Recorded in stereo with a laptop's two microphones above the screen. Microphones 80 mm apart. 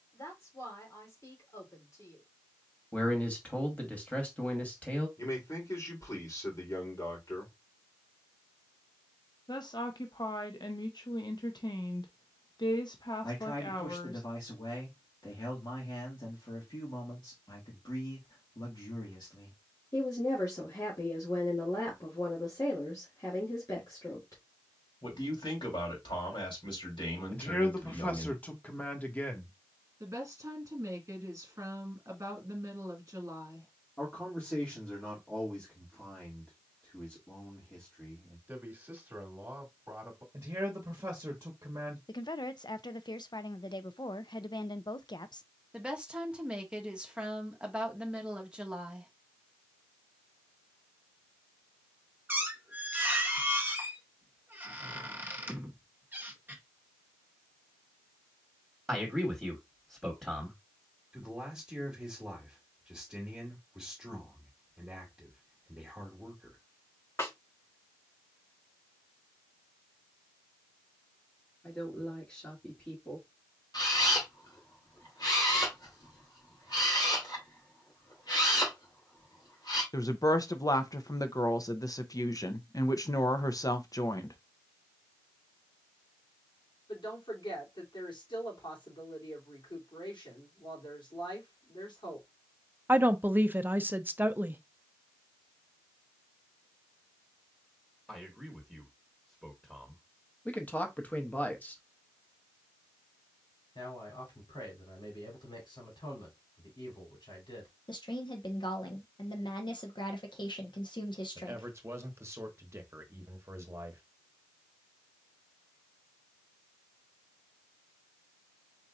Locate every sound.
0.1 s a woman speaking: 40° left (ahead or behind), 3 m
2.9 s a man speaking: 20° left (ahead or behind), 1.2 m
5.2 s a man speaking: 40° left (ahead or behind), 3.5 m
9.5 s a woman speaking: 65° left (ahead or behind), 0.8 m
13.2 s a man speaking: 65° left (ahead or behind), 1.8 m
19.9 s a woman speaking: 50° left (ahead or behind), 1.9 m
25.0 s a man speaking: 80° left, 2.5 m
27.3 s a man speaking: 20° left (ahead or behind), 1.6 m
30.0 s a woman speaking: 40° right (ahead or behind), 1.7 m
34.0 s a man speaking: 20° left (ahead or behind), 2.5 m
38.5 s a man speaking: 20° right (ahead or behind), 2.5 m
40.3 s a man speaking: 35° right (ahead or behind), 1.1 m
42.1 s a woman speaking: 65° left (ahead or behind), 0.6 m
45.7 s a woman speaking: 15° right (ahead or behind), 1.2 m
52.3 s a squeak: 25° right (ahead or behind), 0.7 m
58.9 s a man speaking: centre (ahead or behind), 1.2 m
61.1 s a man speaking: 10° right (ahead or behind), 2 m
67.2 s a snare drum: 40° left (ahead or behind), 3.5 m
71.6 s a woman speaking: 20° left (ahead or behind), 2.5 m
73.7 s a camera shutter: 60° left (ahead or behind), 2.5 m
79.9 s a woman speaking: 50° left (ahead or behind), 0.6 m
86.9 s a woman speaking: 75° left (ahead or behind), 3 m
92.9 s a woman speaking: 25° right (ahead or behind), 0.6 m
98.1 s a man speaking: centre (ahead or behind), 1.1 m
100.5 s a man speaking: 20° left (ahead or behind), 0.7 m
103.8 s a man speaking: 80° left, 3 m
107.9 s a woman speaking: 70° left (ahead or behind), 1.0 m
111.3 s a man speaking: 35° right (ahead or behind), 1.1 m